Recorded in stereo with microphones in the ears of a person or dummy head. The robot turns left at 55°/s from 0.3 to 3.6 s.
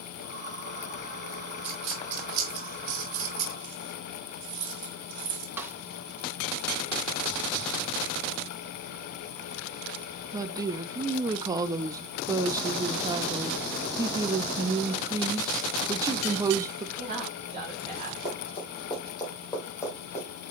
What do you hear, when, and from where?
1.6 s a dropped coin: 30° right (ahead or behind), 1.8 m
5.6 s a snare drum: 15° right (ahead or behind), 0.8 m
10.3 s a woman speaking: 20° right (ahead or behind), 0.5 m
16.9 s a man speaking: 35° right (ahead or behind), 3.5 m
18.2 s running footsteps: 35° left (ahead or behind), 3 m; by 20.3 s 15° left (ahead or behind), 3 m